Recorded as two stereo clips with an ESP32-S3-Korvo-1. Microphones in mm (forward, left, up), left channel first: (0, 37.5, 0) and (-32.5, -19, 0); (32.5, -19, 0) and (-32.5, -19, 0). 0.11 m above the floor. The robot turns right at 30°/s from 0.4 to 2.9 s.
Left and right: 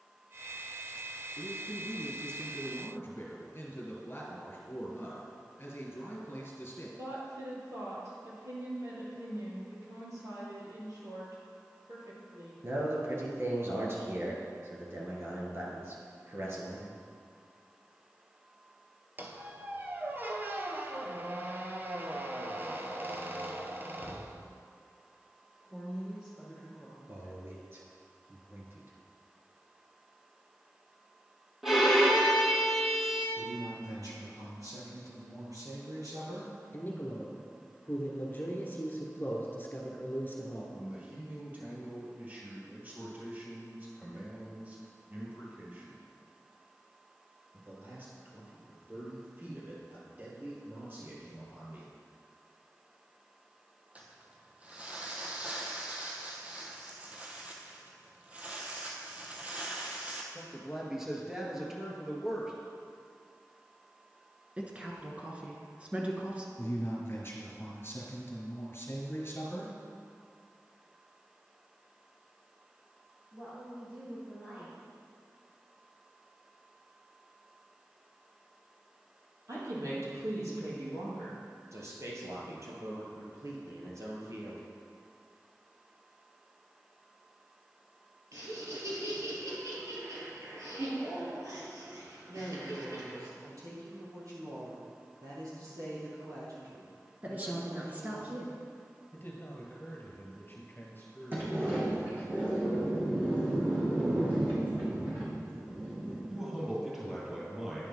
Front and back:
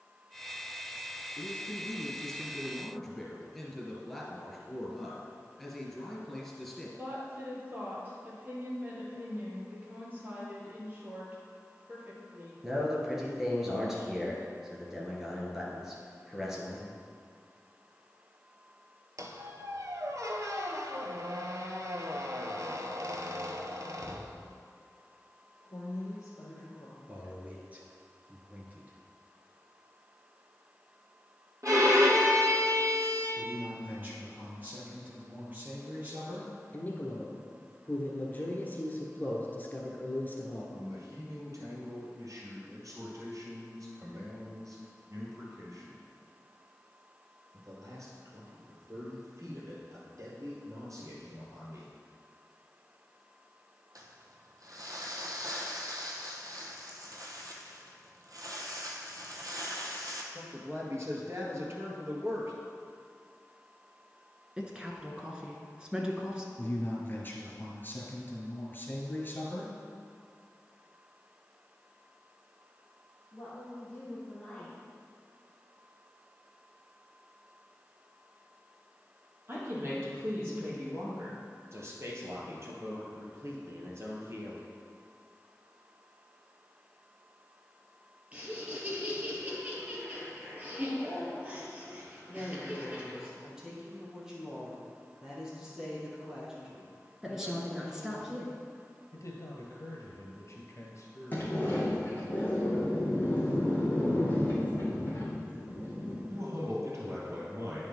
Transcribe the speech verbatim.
It is convenient to sink a large berry into the flat marsh or mud as a dry place to stay. Thought fitted thought, opinion met opinion, we coincided, in short, perfectly. No, the pretty things aren't here, said the demigod in buttons, caressingly. Cornelius of the door. Oh, wait. He pointed. Would you not venture on a second and more savory supper? And Niccolo, who with luxurious use of clothes discovered earliest of all. From the heaving tangle issued exhortations, commands, imprecations. With the last twenty or thirty feet of it a deadly nauseating upon me. Doctor Gladby says Dad has a turn for the worst. It's capital coffee. Smedzikov's. Would you not venture upon a second and more savory supper? What will we do with the light? I can make to please Peggy Walker. The spacewalkie took over completely in its own field. No, Your Honors, I take you for what you are. That is to say, the coadjutor. But it shall not stop here. It did not occur to him that she transferred. To a humble intellect like mine,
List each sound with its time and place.
1.4 s a man speaking: 40° left, 1.7 m; by 6.9 s 85° left, 1.7 m
7.0 s a woman speaking: 125° right, 3 m
12.6 s a man speaking: 100° right, 1.8 m
19.2 s a squeak: 175° right, 0.6 m
25.6 s a woman speaking: 30° right, 3 m
27.1 s a man speaking: 130° right, 1.9 m
31.6 s a violin: 155° left, 1.4 m
33.4 s a man speaking: 125° right, 3 m
36.7 s a man speaking: 35° left, 1.2 m
40.7 s a man speaking: straight behind, 2.5 m
47.5 s a man speaking: 170° right, 2.5 m
54.0 s crumpling: 170° left, 1.1 m
60.3 s a man speaking: 160° left, 1.6 m
64.6 s a woman speaking: 130° right, 1.1 m
66.6 s a man speaking: 40° left, 1.5 m
73.3 s a woman speaking: 70° right, 2 m
79.5 s a woman speaking: 135° right, 3 m
81.7 s a man speaking: 145° right, 2.0 m
88.3 s laughter: 120° right, 2.5 m
92.3 s a woman speaking: 100° right, 3 m
97.2 s a woman speaking: 110° right, 1.3 m
99.1 s a man speaking: 10° left, 1.6 m
101.3 s a sliding door: 65° right, 3 m
106.3 s a man speaking: 160° left, 2 m